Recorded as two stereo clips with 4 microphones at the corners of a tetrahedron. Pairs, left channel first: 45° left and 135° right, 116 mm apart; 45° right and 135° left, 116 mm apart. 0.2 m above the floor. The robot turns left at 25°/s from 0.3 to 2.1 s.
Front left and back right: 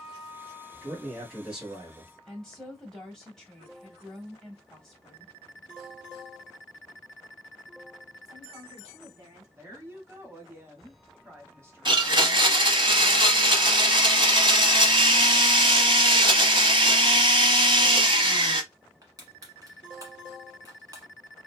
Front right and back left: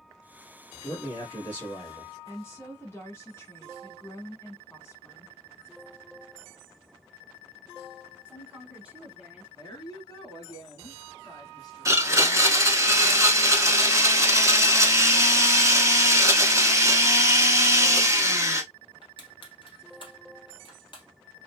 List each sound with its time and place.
0.8 s a man speaking: 35° right, 1.9 m; by 2.1 s 70° right, 1.9 m
2.3 s a woman speaking: 35° right, 1.2 m
8.2 s a woman speaking: 155° right, 1.7 m
9.6 s a woman speaking: 75° right, 1.5 m
11.8 s a blender: 170° right, 0.6 m
19.0 s crushing: 80° right, 1.2 m